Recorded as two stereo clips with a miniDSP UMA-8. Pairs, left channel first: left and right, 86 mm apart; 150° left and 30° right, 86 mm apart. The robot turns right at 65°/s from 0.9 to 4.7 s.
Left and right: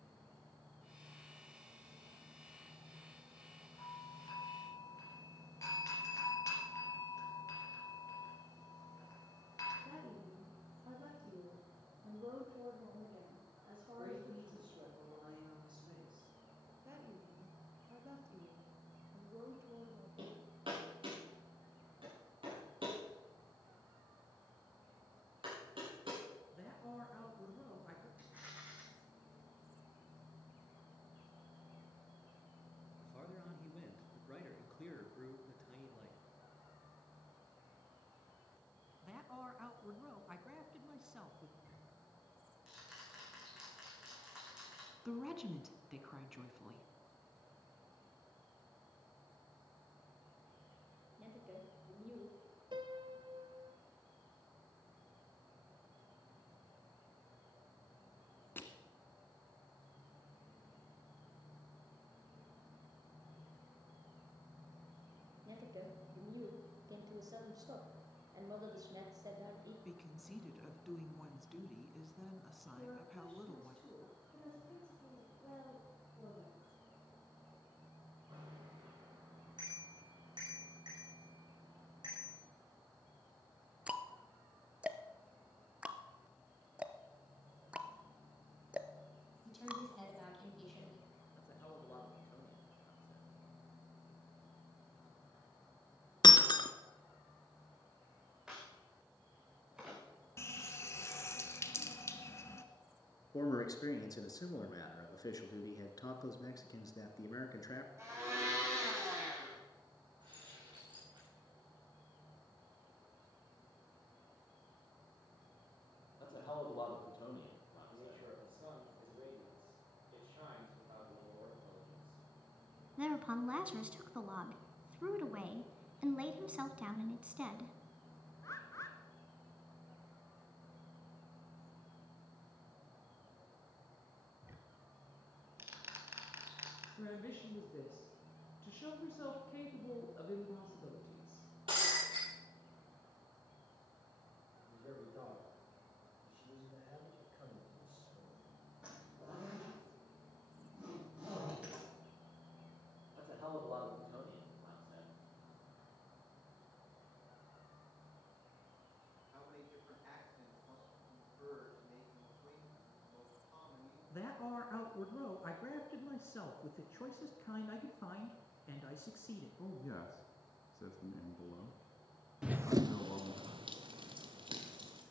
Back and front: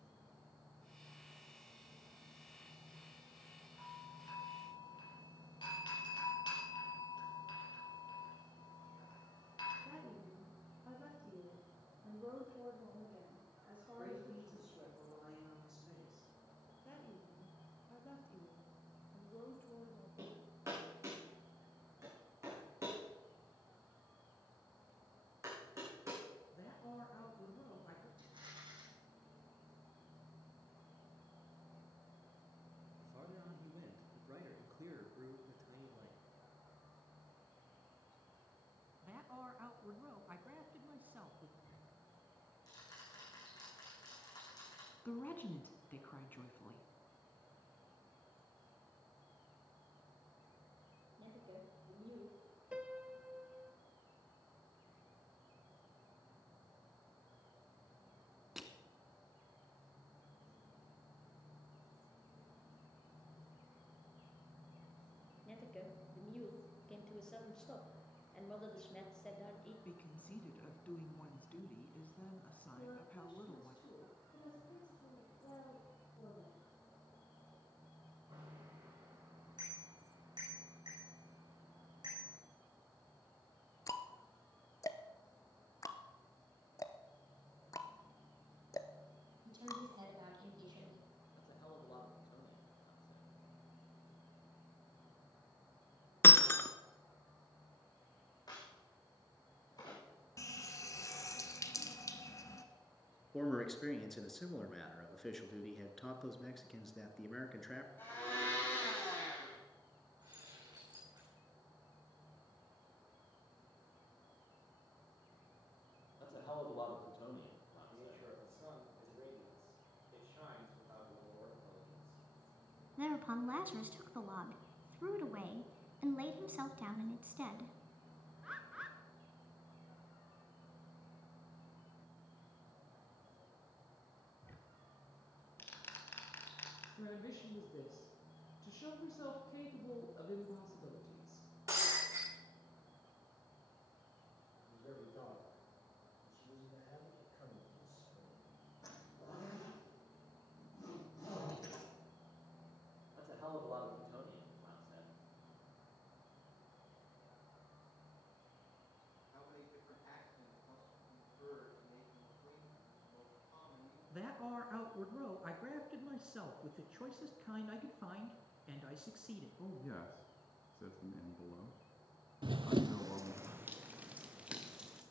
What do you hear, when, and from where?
3.8 s a doorbell: 80° left, 4.5 m; by 9.7 s 135° left, 4.5 m
9.8 s a woman speaking: 100° right, 7 m
14.0 s a woman speaking: 115° right, 6 m
16.8 s a woman speaking: 145° right, 3 m
20.2 s hammering: 85° right, 7.5 m
26.5 s a man speaking: straight behind, 2 m
28.2 s a rattle: 20° right, 4.5 m
33.0 s a man speaking: 10° left, 2.5 m
39.0 s a man speaking: 25° right, 1.0 m
41.6 s ticking: 170° right, 6.5 m
45.0 s a woman speaking: 170° right, 1.5 m
51.2 s a woman speaking: 15° right, 4 m
52.7 s a piano: 105° right, 0.6 m
58.6 s crushing: 55° left, 1.3 m
65.5 s a woman speaking: 130° right, 3 m
69.8 s a woman speaking: straight behind, 1.2 m
72.8 s a woman speaking: 165° left, 4 m
78.3 s a bicycle bell: 60° right, 7.5 m
83.9 s ticking: 165° right, 0.9 m
89.5 s a woman speaking: straight ahead, 6 m
91.4 s a man speaking: 145° left, 2 m
96.2 s breaking glass: 90° left, 1.0 m
98.5 s a crack: 170° right, 5 m
100.4 s a running tap: 130° left, 1.0 m
103.3 s a man speaking: 65° left, 1.8 m
108.0 s a blender: 145° right, 7.5 m
110.2 s keys jangling: 65° right, 8 m
116.2 s a man speaking: 120° left, 4.5 m
117.8 s a man speaking: 85° right, 8 m
123.0 s a woman speaking: 50° right, 1.1 m
128.4 s a bird: 45° left, 1.3 m
134.4 s ticking: 150° right, 1.4 m
137.0 s a woman speaking: 140° left, 1.9 m
141.7 s breaking glass: 85° right, 8.5 m
144.7 s a man speaking: 160° right, 8.5 m
148.8 s a zipper: 165° right, 8 m
153.2 s a man speaking: 75° right, 8.5 m
159.3 s a man speaking: 175° right, 7 m
164.1 s a man speaking: 45° left, 1.3 m
169.6 s a man speaking: 105° left, 1.4 m
172.4 s running footsteps: 10° right, 0.5 m; by 175.0 s 110° right, 2.5 m